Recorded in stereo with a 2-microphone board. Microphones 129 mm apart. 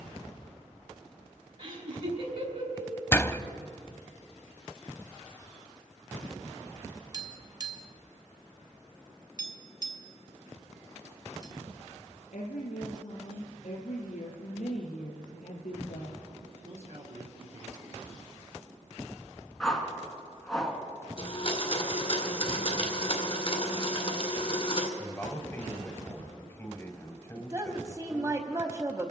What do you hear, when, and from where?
1.6 s laughter: 65° right (ahead or behind), 4 m
3.1 s a door slam: 20° left (ahead or behind), 0.6 m
7.1 s tapping: 35° right (ahead or behind), 1.3 m
12.3 s a woman speaking: 75° left (ahead or behind), 4 m
16.6 s a man speaking: 65° right (ahead or behind), 3 m
19.6 s a whoosh: 5° left (ahead or behind), 2.5 m
21.2 s a blender: 50° left (ahead or behind), 1.9 m
25.0 s a man speaking: 20° left (ahead or behind), 1.1 m
27.4 s a woman speaking: 25° right (ahead or behind), 1.0 m